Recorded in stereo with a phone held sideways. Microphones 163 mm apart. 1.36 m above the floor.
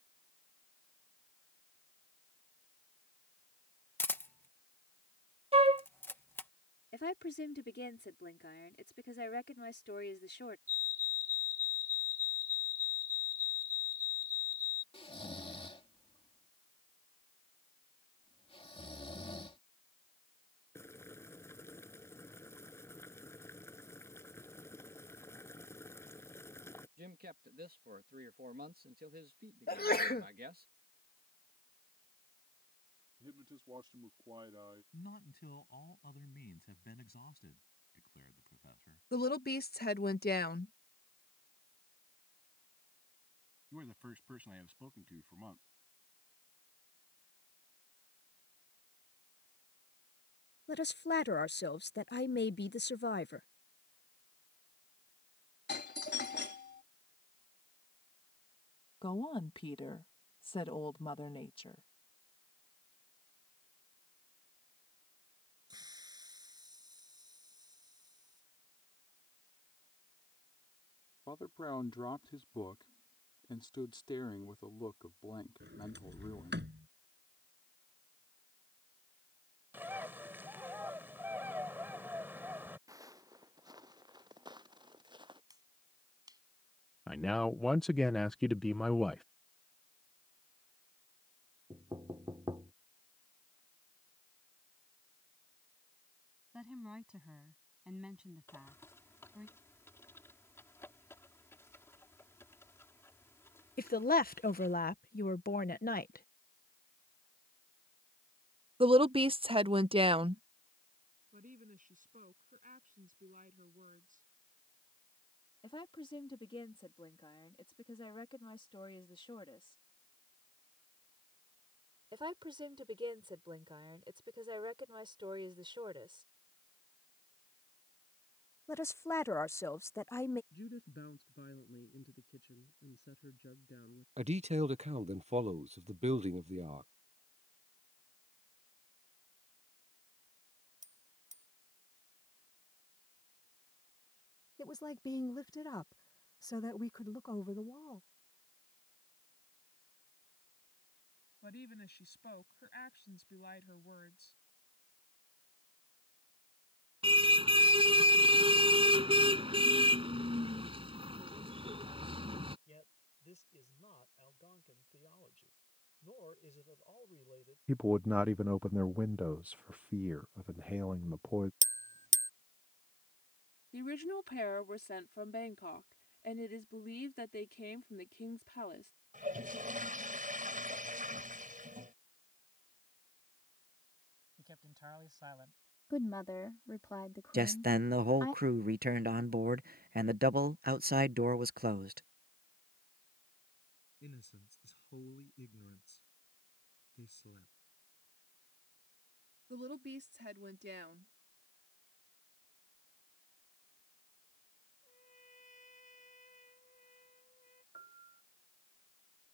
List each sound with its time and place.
4.0 s a camera shutter: 10° left (ahead or behind)
5.5 s a flute: 35° right (ahead or behind)
6.9 s a woman speaking: 85° left
10.7 s a fire alarm: 50° right (ahead or behind)
14.9 s snoring: 35° left (ahead or behind)
20.8 s boiling: 15° left (ahead or behind)
27.0 s a man speaking: 60° right (ahead or behind)
29.7 s a sneeze: 65° left (ahead or behind)
33.2 s a man speaking: 25° right (ahead or behind)
34.9 s a man speaking: 65° left (ahead or behind)
39.1 s a woman speaking: 65° left (ahead or behind)
43.7 s a man speaking: 10° right (ahead or behind)
50.7 s a woman speaking: 85° left
55.7 s a doorbell: 80° left
59.0 s a woman speaking: 30° left (ahead or behind)
65.7 s a hiss: 25° right (ahead or behind)
71.3 s a man speaking: 25° left (ahead or behind)
75.6 s a sliding door: 85° right
79.7 s a bird: 10° right (ahead or behind)
82.9 s footsteps: 20° right (ahead or behind); by 85.4 s 25° right (ahead or behind)
85.5 s a finger snap: 20° right (ahead or behind)
87.1 s a man speaking: centre (ahead or behind)
91.7 s knocking: 25° right (ahead or behind)
96.5 s a woman speaking: 5° right (ahead or behind)
98.5 s a bird: 15° left (ahead or behind)
103.8 s a woman speaking: 60° left (ahead or behind)
108.8 s a woman speaking: 30° right (ahead or behind)
111.3 s a woman speaking: 50° right (ahead or behind)
115.6 s a woman speaking: 30° left (ahead or behind)
122.1 s a woman speaking: 30° right (ahead or behind)
128.7 s a woman speaking: 15° left (ahead or behind)
130.5 s a woman speaking: 80° left
134.2 s a man speaking: 40° right (ahead or behind)
140.8 s a bell: 45° right (ahead or behind)
144.6 s a woman speaking: 20° left (ahead or behind)
151.4 s a woman speaking: 70° left (ahead or behind)
157.0 s a car horn: 30° right (ahead or behind)
162.7 s a man speaking: 40° left (ahead or behind)
167.7 s a man speaking: 10° right (ahead or behind)
171.6 s a bell: 45° right (ahead or behind)
173.7 s a woman speaking: 70° left (ahead or behind)
179.1 s a toilet flushing: 50° right (ahead or behind)
184.4 s a man speaking: 20° right (ahead or behind)
185.9 s a woman speaking: 20° left (ahead or behind)
187.3 s a man speaking: 60° right (ahead or behind)
194.0 s a man speaking: 80° left
199.5 s a woman speaking: 85° right
204.8 s a trumpet: 50° left (ahead or behind)
207.7 s a piano: 70° left (ahead or behind)